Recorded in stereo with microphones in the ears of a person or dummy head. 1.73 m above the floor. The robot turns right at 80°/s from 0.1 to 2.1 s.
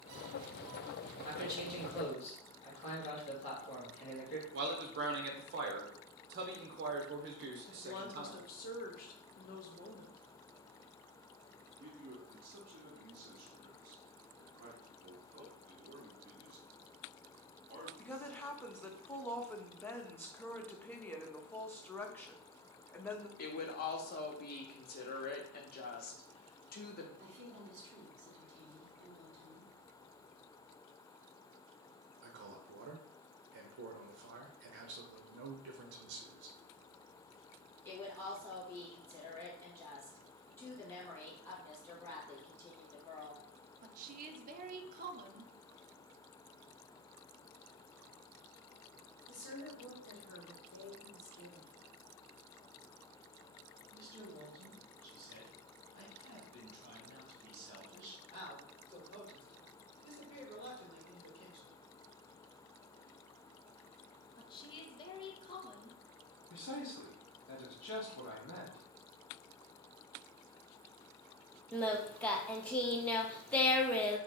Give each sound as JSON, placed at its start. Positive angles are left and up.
{"t": 1.2, "sound": "a man speaking", "azimuth_deg": -35, "distance_m": 1.4}
{"t": 4.5, "sound": "a man speaking", "side_deg": -50, "distance_m": 0.7}
{"t": 7.7, "sound": "a woman speaking", "side_deg": 45, "distance_m": 0.8}
{"t": 11.7, "sound": "a man speaking", "side_deg": -45, "distance_m": 0.9}
{"t": 18.0, "sound": "a woman speaking", "side_deg": 10, "distance_m": 0.6}
{"t": 23.4, "sound": "a woman speaking", "side_deg": 50, "distance_m": 0.7}
{"t": 27.2, "sound": "a woman speaking", "side_deg": -20, "distance_m": 1.2}
{"t": 32.2, "sound": "a man speaking", "side_deg": -65, "distance_m": 0.5}
{"t": 37.9, "sound": "a woman speaking", "side_deg": 15, "distance_m": 1.4}
{"t": 43.8, "sound": "a woman speaking", "side_deg": -40, "distance_m": 0.5}
{"t": 49.3, "sound": "a woman speaking", "side_deg": 60, "distance_m": 1.6}
{"t": 53.9, "sound": "a man speaking", "side_deg": -55, "distance_m": 1.5}
{"t": 58.3, "sound": "a man speaking", "side_deg": 30, "distance_m": 1.7}
{"t": 64.4, "sound": "a woman speaking", "side_deg": 25, "distance_m": 0.6}
{"t": 66.5, "sound": "a man speaking", "side_deg": 55, "distance_m": 1.0}
{"t": 71.7, "sound": "singing", "side_deg": 10, "distance_m": 0.5}